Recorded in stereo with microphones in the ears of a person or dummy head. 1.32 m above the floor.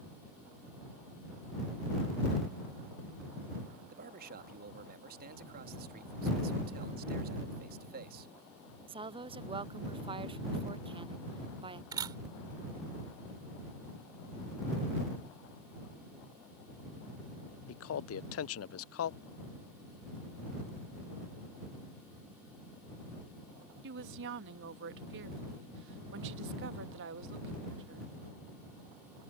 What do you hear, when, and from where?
3.9 s a man speaking: 45° right (ahead or behind)
8.9 s a woman speaking: 25° right (ahead or behind)
11.9 s a camera shutter: 25° right (ahead or behind)
17.7 s a man speaking: 70° left (ahead or behind)
23.8 s a woman speaking: 70° right (ahead or behind)